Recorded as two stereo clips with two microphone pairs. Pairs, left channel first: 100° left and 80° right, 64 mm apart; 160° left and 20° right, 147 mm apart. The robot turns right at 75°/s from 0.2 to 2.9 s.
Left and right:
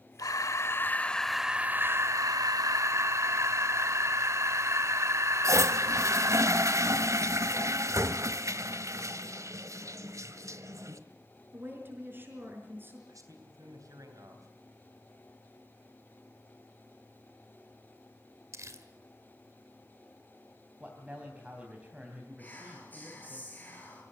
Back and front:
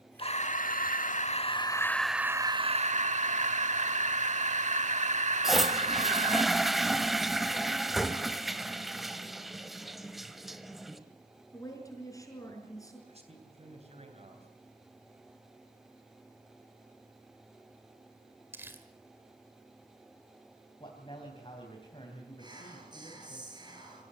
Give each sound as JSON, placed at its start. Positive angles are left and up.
{"t": 0.2, "sound": "breathing", "azimuth_deg": 105, "distance_m": 0.8}
{"t": 5.4, "sound": "a toilet flushing", "azimuth_deg": -110, "distance_m": 1.2}
{"t": 11.5, "sound": "a woman speaking", "azimuth_deg": -135, "distance_m": 5.5}
{"t": 13.1, "sound": "a man speaking", "azimuth_deg": -60, "distance_m": 3.5}
{"t": 18.5, "sound": "crumpling", "azimuth_deg": -95, "distance_m": 2.0}
{"t": 20.8, "sound": "a man speaking", "azimuth_deg": -150, "distance_m": 3.0}
{"t": 22.4, "sound": "whispering", "azimuth_deg": 35, "distance_m": 7.5}